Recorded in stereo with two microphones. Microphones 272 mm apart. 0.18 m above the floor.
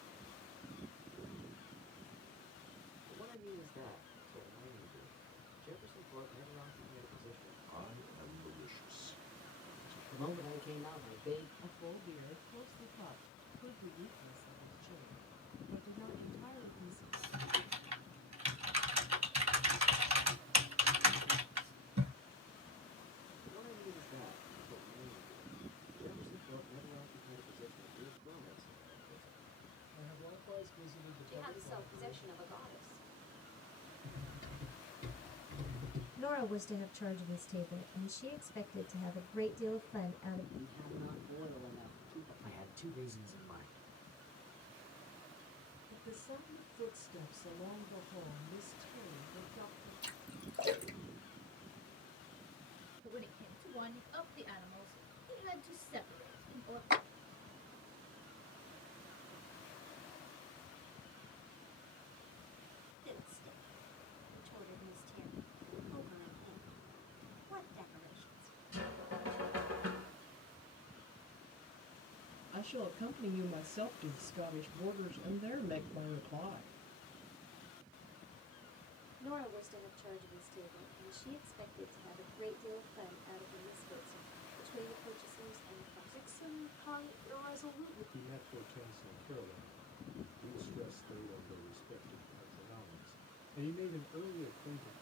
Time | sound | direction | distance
3.1 | a man speaking | 5° right (ahead or behind) | 1.2 m
7.7 | a man speaking | 20° right (ahead or behind) | 1.0 m
10.1 | a man speaking | 5° left (ahead or behind) | 1.2 m
11.6 | a woman speaking | 15° left (ahead or behind) | 1.1 m
17.1 | typing on a keyboard | 80° right | 0.6 m
23.4 | a man speaking | 30° right (ahead or behind) | 1.2 m
29.9 | a man speaking | 15° right (ahead or behind) | 2 m
31.3 | a woman speaking | 5° right (ahead or behind) | 1.4 m
34.0 | cutlery clinking | 30° right (ahead or behind) | 1.5 m
36.2 | a woman speaking | 10° left (ahead or behind) | 1.5 m
40.5 | a man speaking | 15° right (ahead or behind) | 1.1 m
42.4 | a man speaking | 10° right (ahead or behind) | 1.3 m
45.9 | a woman speaking | 35° right (ahead or behind) | 1.6 m
50.0 | a splash | 40° right (ahead or behind) | 1.0 m
53.0 | a woman speaking | 35° right (ahead or behind) | 2.0 m
56.9 | a clap | 40° right (ahead or behind) | 1.0 m
63.0 | a woman speaking | 5° right (ahead or behind) | 1.8 m
68.7 | knocking | 55° right (ahead or behind) | 1.1 m
72.5 | a woman speaking | 25° right (ahead or behind) | 2.0 m
79.2 | a woman speaking | 20° right (ahead or behind) | 1.5 m
86.1 | a woman speaking | 10° left (ahead or behind) | 1.4 m
88.1 | a man speaking | 25° right (ahead or behind) | 1.4 m